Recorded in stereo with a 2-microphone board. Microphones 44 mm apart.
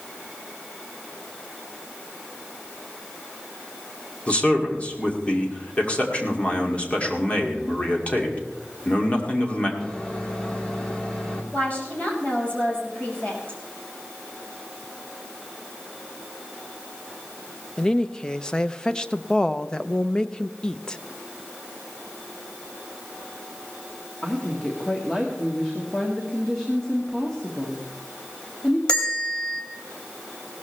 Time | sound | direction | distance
4.3 | a man speaking | 30° left (ahead or behind) | 2.5 m
9.8 | a microwave | 20° left (ahead or behind) | 2 m
11.5 | a woman speaking | 30° left (ahead or behind) | 5 m
17.8 | a woman speaking | 15° left (ahead or behind) | 0.6 m
24.2 | a woman speaking | 15° left (ahead or behind) | 1.7 m
28.9 | a bell | 20° left (ahead or behind) | 2.5 m